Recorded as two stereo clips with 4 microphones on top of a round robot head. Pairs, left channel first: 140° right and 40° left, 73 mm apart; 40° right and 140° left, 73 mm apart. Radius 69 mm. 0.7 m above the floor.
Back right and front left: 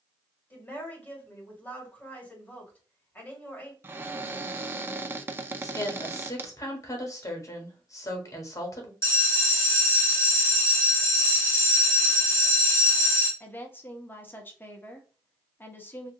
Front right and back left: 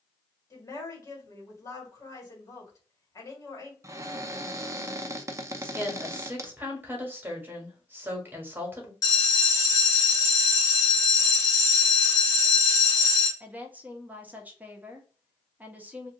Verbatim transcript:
Did Mary give me with loud cries invoked, and in your eight... Skin a six pound cut of sturgeon, soak in salted advancing by such favor, and assuming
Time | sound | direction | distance
0.5 | a woman speaking | 75° right | 1.8 m
3.8 | a cupboard door | 100° left | 0.5 m
5.6 | a woman speaking | 165° right | 1.3 m
9.0 | a bell | 85° right | 1.3 m
13.4 | a woman speaking | 175° right | 0.9 m